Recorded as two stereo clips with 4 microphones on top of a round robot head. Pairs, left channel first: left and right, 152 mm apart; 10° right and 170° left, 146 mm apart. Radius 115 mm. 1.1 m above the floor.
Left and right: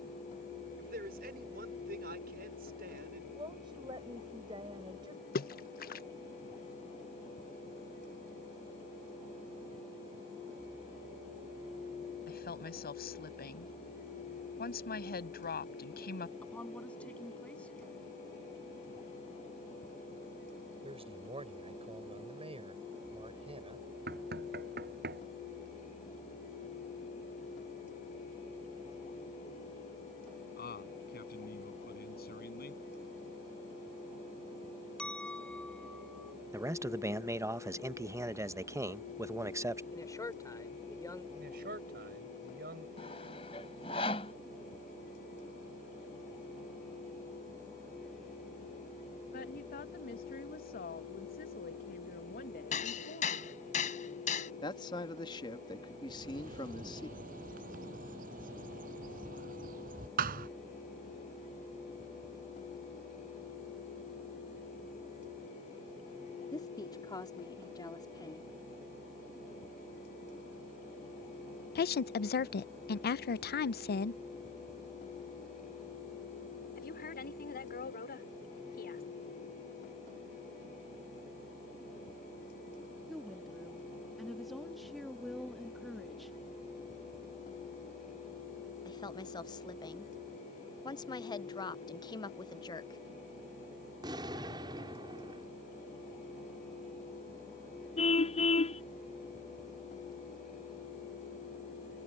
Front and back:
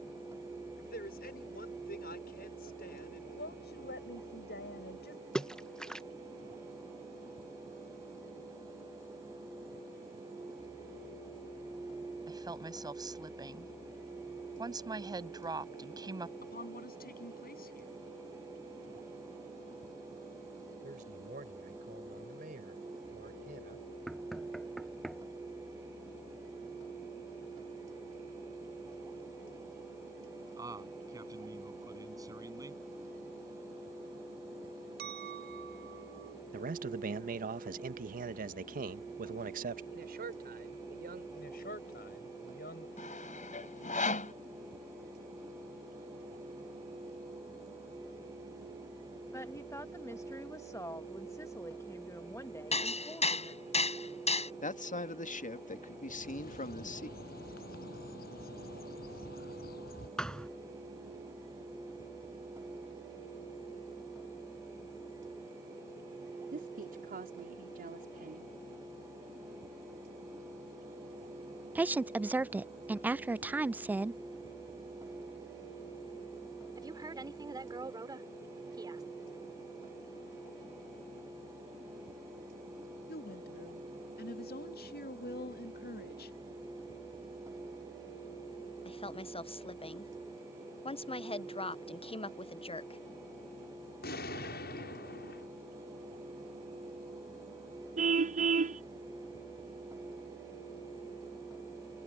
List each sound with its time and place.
0.8 s a man speaking: 50° right
3.3 s a woman speaking: 20° right
5.3 s a splash: 75° left
12.3 s a woman speaking: 110° left
16.4 s a woman speaking: 5° left
20.8 s a man speaking: 140° right
24.1 s knocking: 100° right
30.6 s a man speaking: 105° left
35.0 s a clink: 175° left
36.5 s a man speaking: 160° right
39.9 s a man speaking: 160° left
41.3 s a man speaking: 50° right
43.0 s sawing: 25° left
49.3 s a woman speaking: 60° left
52.7 s hammering: 35° left
54.6 s a man speaking: 25° left
56.1 s a bird: 45° right
60.2 s a thud: 95° right
66.5 s a woman speaking: 155° left
71.8 s a woman speaking: 90° left
76.8 s a woman speaking: 110° left
83.1 s a woman speaking: straight ahead
88.8 s a woman speaking: 35° left
94.0 s an explosion: 20° right
98.0 s a car horn: 140° left